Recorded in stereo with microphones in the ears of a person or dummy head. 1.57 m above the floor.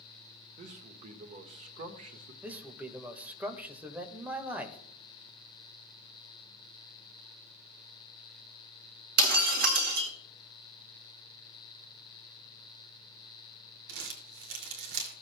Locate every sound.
0.6 s a man speaking: 40° right (ahead or behind), 1.3 m
2.4 s a man speaking: 10° right (ahead or behind), 1.4 m
9.2 s breaking glass: 50° right (ahead or behind), 1.6 m
13.9 s crumpling: 60° right (ahead or behind), 2 m